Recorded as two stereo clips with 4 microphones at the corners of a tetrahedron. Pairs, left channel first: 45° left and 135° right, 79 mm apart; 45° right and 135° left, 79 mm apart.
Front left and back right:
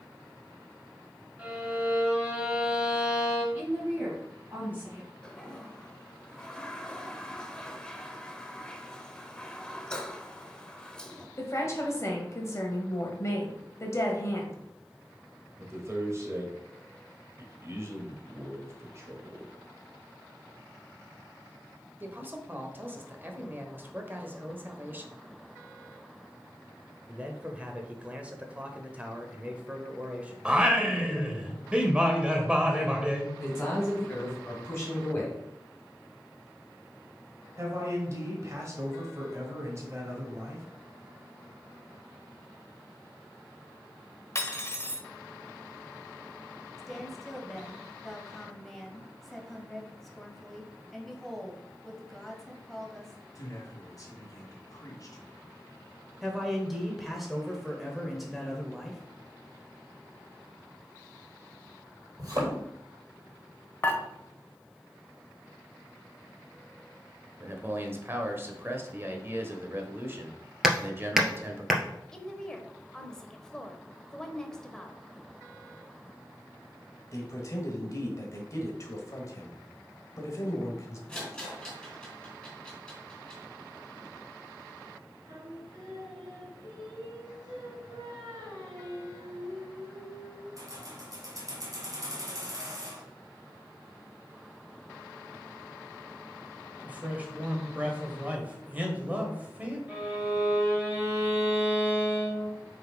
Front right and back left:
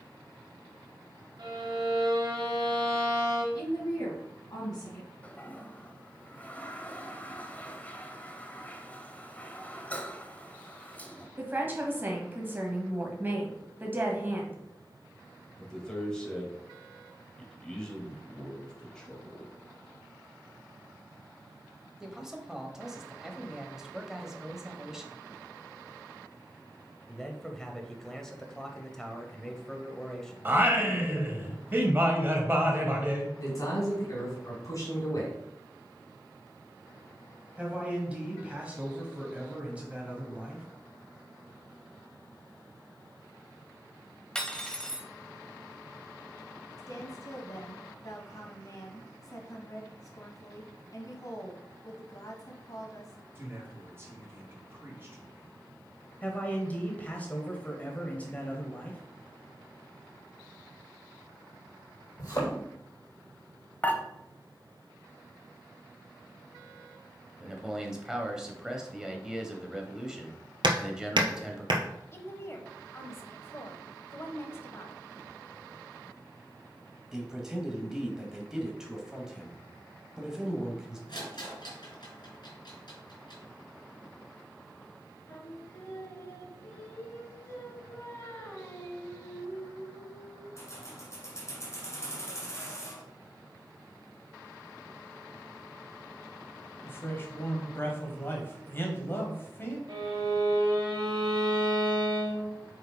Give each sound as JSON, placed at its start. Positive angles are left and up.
{"t": 1.4, "sound": "a violin", "azimuth_deg": 155, "distance_m": 1.9}
{"t": 3.5, "sound": "a woman speaking", "azimuth_deg": -70, "distance_m": 2.5}
{"t": 5.2, "sound": "a toilet flushing", "azimuth_deg": -20, "distance_m": 0.7}
{"t": 11.4, "sound": "a woman speaking", "azimuth_deg": 80, "distance_m": 1.5}
{"t": 15.6, "sound": "a man speaking", "azimuth_deg": -120, "distance_m": 1.5}
{"t": 22.0, "sound": "a man speaking", "azimuth_deg": -150, "distance_m": 0.9}
{"t": 27.1, "sound": "a man speaking", "azimuth_deg": -110, "distance_m": 0.9}
{"t": 30.4, "sound": "singing", "azimuth_deg": 160, "distance_m": 1.0}
{"t": 33.4, "sound": "a man speaking", "azimuth_deg": -20, "distance_m": 1.9}
{"t": 37.6, "sound": "a man speaking", "azimuth_deg": -160, "distance_m": 1.5}
{"t": 44.4, "sound": "cutlery clinking", "azimuth_deg": 25, "distance_m": 0.8}
{"t": 46.8, "sound": "a woman speaking", "azimuth_deg": -40, "distance_m": 1.5}
{"t": 53.4, "sound": "a man speaking", "azimuth_deg": 80, "distance_m": 2.0}
{"t": 56.2, "sound": "a man speaking", "azimuth_deg": -50, "distance_m": 1.0}
{"t": 62.2, "sound": "a thud", "azimuth_deg": -95, "distance_m": 3.0}
{"t": 63.8, "sound": "dishes clattering", "azimuth_deg": 0, "distance_m": 0.9}
{"t": 67.4, "sound": "a man speaking", "azimuth_deg": -150, "distance_m": 1.1}
{"t": 70.6, "sound": "hammering", "azimuth_deg": 140, "distance_m": 1.6}
{"t": 72.1, "sound": "a woman speaking", "azimuth_deg": -30, "distance_m": 1.0}
{"t": 77.1, "sound": "a man speaking", "azimuth_deg": 55, "distance_m": 1.4}
{"t": 81.1, "sound": "a rattle", "azimuth_deg": -35, "distance_m": 2.5}
{"t": 85.3, "sound": "singing", "azimuth_deg": -105, "distance_m": 3.5}
{"t": 90.6, "sound": "keys jangling", "azimuth_deg": -95, "distance_m": 2.0}
{"t": 96.8, "sound": "a man speaking", "azimuth_deg": -80, "distance_m": 1.5}
{"t": 99.9, "sound": "a violin", "azimuth_deg": 160, "distance_m": 2.0}